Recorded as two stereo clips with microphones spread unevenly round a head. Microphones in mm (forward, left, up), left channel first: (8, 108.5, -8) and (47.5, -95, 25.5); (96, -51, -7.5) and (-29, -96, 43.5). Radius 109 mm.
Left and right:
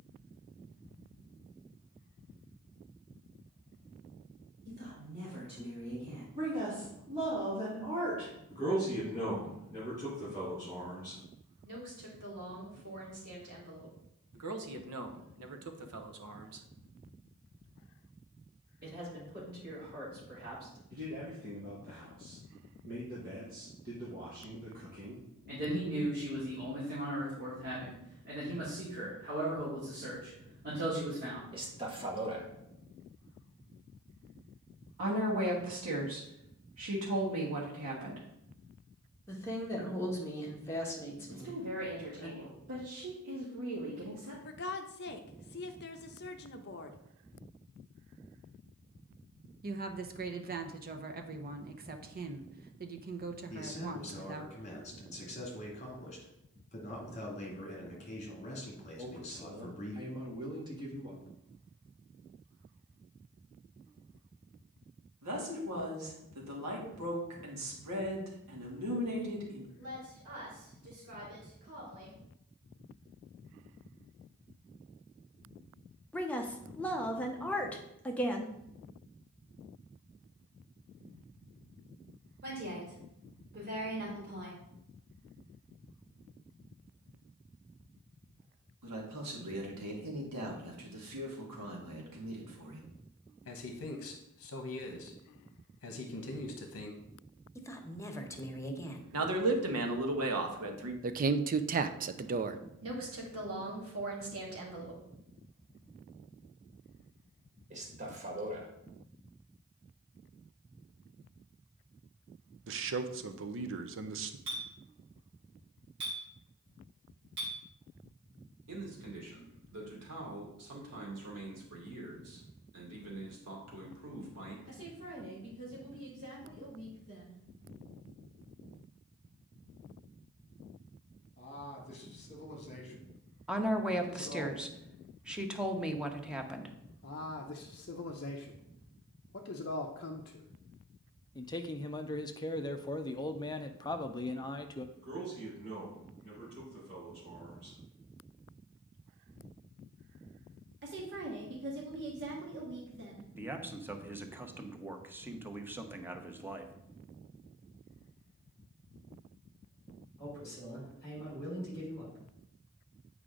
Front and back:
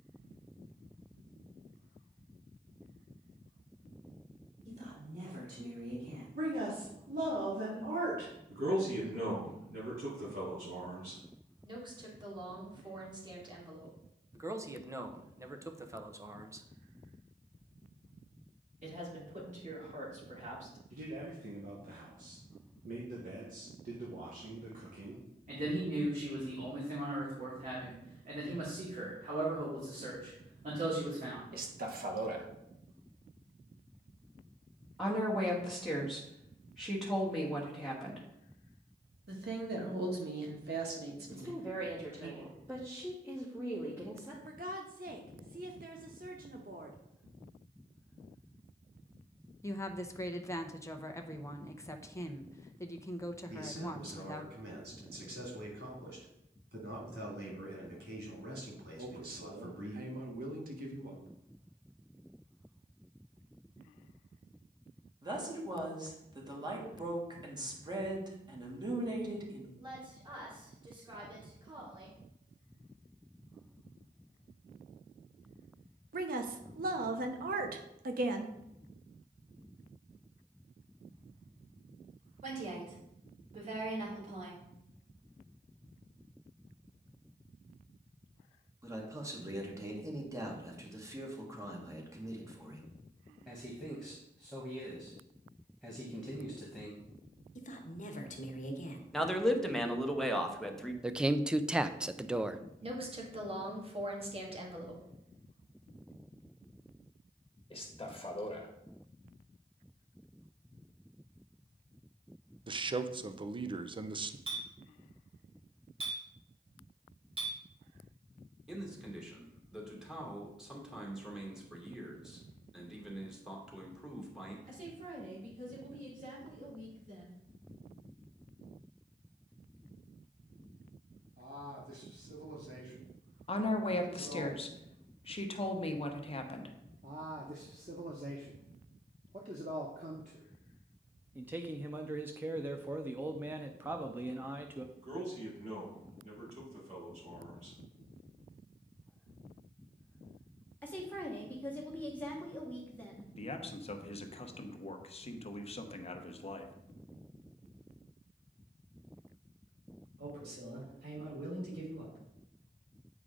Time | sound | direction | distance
4.7 | a woman speaking | 125° right | 3.5 m
6.3 | a woman speaking | 145° right | 2 m
8.5 | a man speaking | 175° left | 4.5 m
11.7 | a woman speaking | 105° right | 3 m
14.3 | a man speaking | 85° right | 1.1 m
18.8 | a man speaking | 130° right | 4 m
20.9 | a man speaking | 135° right | 1.5 m
25.5 | a man speaking | 130° right | 2.5 m
31.5 | a man speaking | 150° right | 1.4 m
35.0 | a woman speaking | 70° right | 1.5 m
39.3 | a woman speaking | straight behind | 1.5 m
41.3 | a woman speaking | 85° right | 2.5 m
44.4 | a woman speaking | 145° left | 0.8 m
49.6 | a woman speaking | 30° right | 0.8 m
53.5 | a man speaking | 160° left | 2.5 m
59.0 | a man speaking | 150° right | 1.5 m
65.2 | a woman speaking | 100° right | 2.5 m
69.8 | a woman speaking | 105° right | 3 m
76.1 | a woman speaking | 175° left | 0.8 m
82.4 | a woman speaking | 130° right | 4 m
88.8 | a man speaking | 90° right | 2 m
93.5 | a man speaking | 110° left | 0.9 m
97.5 | a woman speaking | 25° left | 1.1 m
99.1 | a man speaking | 65° right | 1.2 m
101.0 | a man speaking | 50° right | 0.5 m
102.8 | a woman speaking | 110° right | 2.0 m
107.7 | a man speaking | 35° right | 1.4 m
112.7 | a man speaking | 95° right | 0.6 m
114.5 | a clink | 115° right | 3 m
118.7 | a man speaking | 75° right | 2.5 m
124.7 | a woman speaking | 140° right | 4 m
131.4 | a man speaking | 160° left | 1.8 m
133.5 | a woman speaking | 10° left | 0.9 m
137.0 | a man speaking | 140° left | 0.6 m
141.3 | a man speaking | 95° left | 0.6 m
144.9 | a man speaking | 130° right | 3.5 m
150.8 | a woman speaking | 45° right | 1.3 m
153.4 | a man speaking | 5° left | 0.8 m
160.2 | a man speaking | straight behind | 4 m